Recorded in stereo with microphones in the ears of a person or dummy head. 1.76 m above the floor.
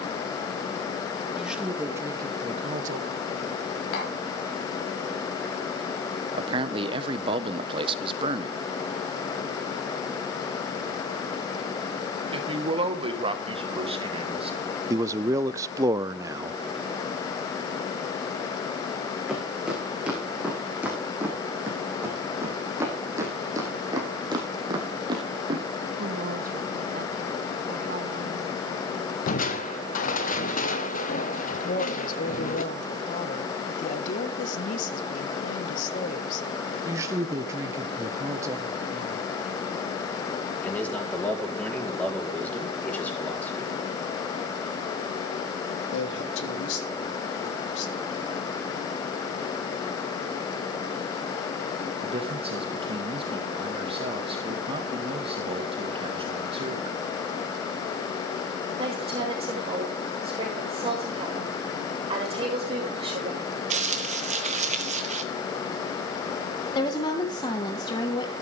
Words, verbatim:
Apparently every bulb in the place was burning. And he will only rock these first games. He was a real explorer now. Usually they drink it in the cards of And is not the love of learning the love of wisdom, which is philosophy? And how to listen. The differences between these people and ourselves would not be noticeable to a casual observer. Place the turnips in a bowl, sprinkle salt and pepper, add a tablespoon of sugar. There was a moment's silence during which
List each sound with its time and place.
1.4 s a woman speaking: 5° right (ahead or behind), 3 m; by 3.7 s 70° right (ahead or behind), 1.7 m
3.9 s tapping: 65° left (ahead or behind), 5 m
6.3 s a man speaking: 30° right (ahead or behind), 1.1 m
12.3 s a woman speaking: 30° right (ahead or behind), 1.9 m
14.9 s a man speaking: 15° right (ahead or behind), 0.5 m
19.3 s footsteps: 5° right (ahead or behind), 7 m; by 25.7 s 30° right (ahead or behind), 5 m
26.0 s a woman speaking: 50° right (ahead or behind), 1.4 m
29.3 s crushing: 45° left (ahead or behind), 1.0 m
31.6 s a woman speaking: 50° left (ahead or behind), 2 m
36.9 s a woman speaking: 20° right (ahead or behind), 1.8 m
40.6 s a man speaking: 10° left (ahead or behind), 5 m
45.9 s a man speaking: 80° left, 3 m
52.0 s a man speaking: 30° right (ahead or behind), 2.0 m
58.8 s a woman speaking: 30° right (ahead or behind), 7 m
63.7 s crumpling: 45° right (ahead or behind), 2 m
66.8 s a woman speaking: 25° left (ahead or behind), 1.9 m